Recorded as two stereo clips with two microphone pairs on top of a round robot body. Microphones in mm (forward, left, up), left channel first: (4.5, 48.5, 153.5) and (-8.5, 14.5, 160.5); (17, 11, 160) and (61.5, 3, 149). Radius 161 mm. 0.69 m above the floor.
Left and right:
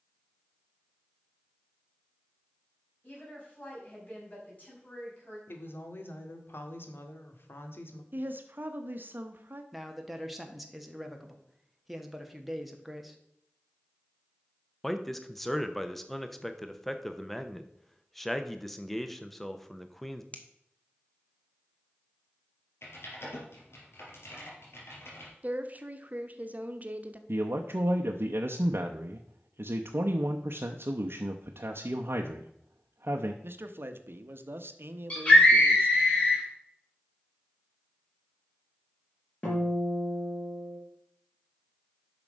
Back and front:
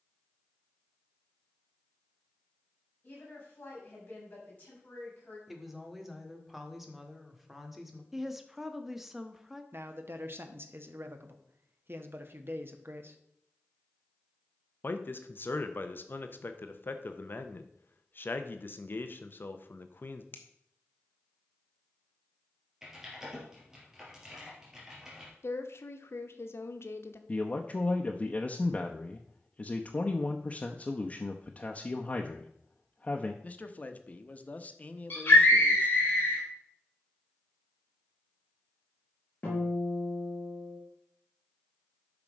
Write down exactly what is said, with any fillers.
Even her flight had been but the temporary cur It was always either Polly's mother or Phronsie's mo He has probably some pri Now the debtor's sentence is irrevocable. He has but a few days of grace. Quite disconcerted by this unexpected effect of the magnet, Shaggy disengaged himself from the Queen's Served to recruit his own jaded The electrolyte of the Edison battery is a twenty-one percent solution of potassium hydrate, having Mister Fledgeby was thus amiably engaged.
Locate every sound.
3.0 s a woman speaking: 115° left, 6 m
5.5 s a woman speaking: 75° left, 1.8 m
8.1 s a woman speaking: 80° right, 1.2 m
9.7 s a man speaking: 20° right, 1.5 m
14.8 s a man speaking: 135° left, 1.1 m
20.3 s a finger snap: 120° left, 1.2 m
22.8 s typing on a keyboard: 75° left, 3.5 m
25.4 s a woman speaking: 160° right, 1.2 m
27.3 s a man speaking: 120° right, 0.8 m
33.4 s a man speaking: 125° right, 0.9 m
35.1 s a scream: 125° left, 5.5 m
39.4 s a guitar: 120° left, 4.5 m